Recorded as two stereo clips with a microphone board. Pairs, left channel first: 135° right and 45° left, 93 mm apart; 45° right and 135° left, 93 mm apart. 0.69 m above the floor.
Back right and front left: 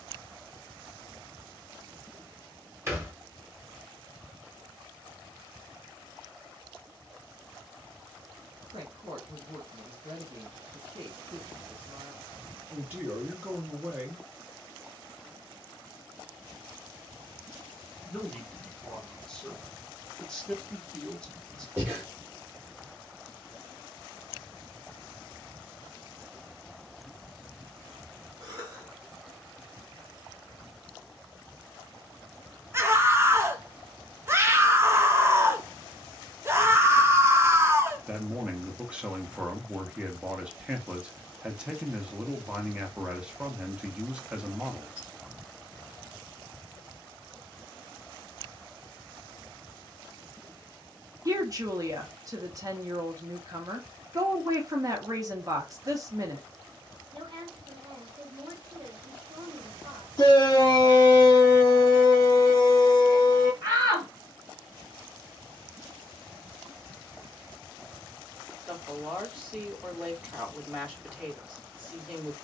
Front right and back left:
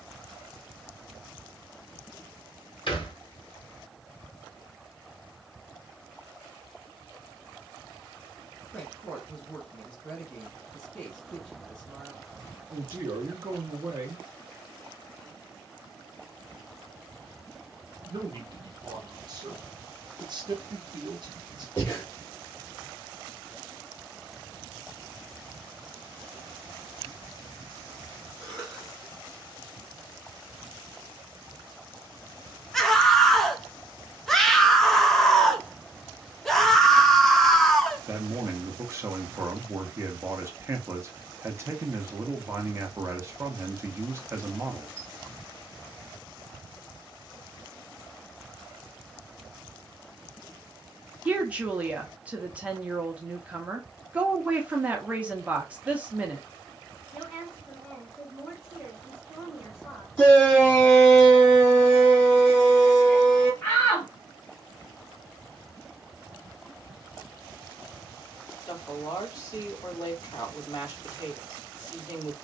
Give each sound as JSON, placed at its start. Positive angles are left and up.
{"t": 2.9, "sound": "a thud", "azimuth_deg": -15, "distance_m": 1.2}
{"t": 8.7, "sound": "a woman speaking", "azimuth_deg": 35, "distance_m": 1.6}
{"t": 12.7, "sound": "a man speaking", "azimuth_deg": 100, "distance_m": 0.7}
{"t": 18.1, "sound": "a man speaking", "azimuth_deg": 145, "distance_m": 1.0}
{"t": 21.8, "sound": "breathing", "azimuth_deg": 0, "distance_m": 1.3}
{"t": 28.4, "sound": "a cough", "azimuth_deg": 30, "distance_m": 1.4}
{"t": 32.7, "sound": "a scream", "azimuth_deg": 40, "distance_m": 0.5}
{"t": 38.1, "sound": "a man speaking", "azimuth_deg": 110, "distance_m": 0.6}
{"t": 45.0, "sound": "a squeak", "azimuth_deg": -35, "distance_m": 1.2}
{"t": 51.2, "sound": "a woman speaking", "azimuth_deg": 70, "distance_m": 0.7}
{"t": 57.1, "sound": "a woman speaking", "azimuth_deg": 60, "distance_m": 1.0}
{"t": 60.2, "sound": "a shout", "azimuth_deg": -120, "distance_m": 1.2}
{"t": 63.6, "sound": "a shout", "azimuth_deg": 15, "distance_m": 1.2}
{"t": 68.6, "sound": "a woman speaking", "azimuth_deg": -20, "distance_m": 1.6}